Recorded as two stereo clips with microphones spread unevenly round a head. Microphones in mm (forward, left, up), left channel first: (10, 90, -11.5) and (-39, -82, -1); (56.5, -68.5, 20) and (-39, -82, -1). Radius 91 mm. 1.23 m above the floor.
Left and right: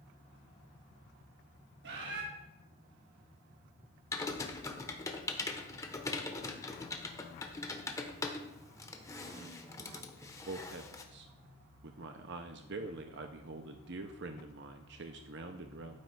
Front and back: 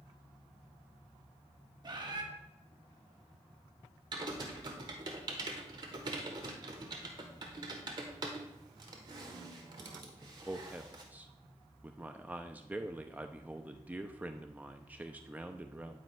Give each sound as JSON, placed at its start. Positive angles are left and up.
{"t": 1.8, "sound": "a bird", "azimuth_deg": -130, "distance_m": 1.6}
{"t": 4.1, "sound": "typing on a keyboard", "azimuth_deg": 140, "distance_m": 1.0}
{"t": 10.5, "sound": "a man speaking", "azimuth_deg": -110, "distance_m": 0.6}